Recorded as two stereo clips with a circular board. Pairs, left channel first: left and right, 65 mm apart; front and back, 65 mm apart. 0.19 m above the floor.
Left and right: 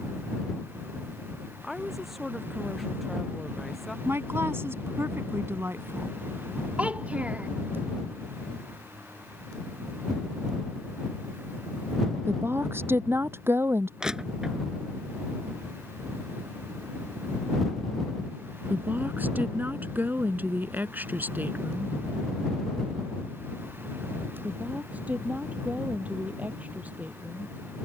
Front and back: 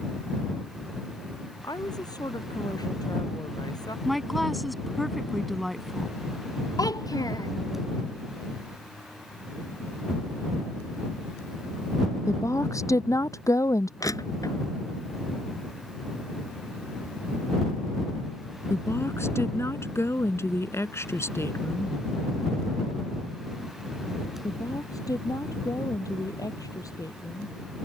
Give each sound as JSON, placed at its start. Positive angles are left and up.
{"t": 1.6, "sound": "a woman speaking", "azimuth_deg": 0}
{"t": 4.0, "sound": "a woman speaking", "azimuth_deg": -90}
{"t": 6.8, "sound": "a child speaking", "azimuth_deg": -20}
{"t": 12.3, "sound": "a woman speaking", "azimuth_deg": -35}
{"t": 14.0, "sound": "crushing", "azimuth_deg": -10}
{"t": 18.7, "sound": "a woman speaking", "azimuth_deg": -35}
{"t": 24.4, "sound": "a woman speaking", "azimuth_deg": -20}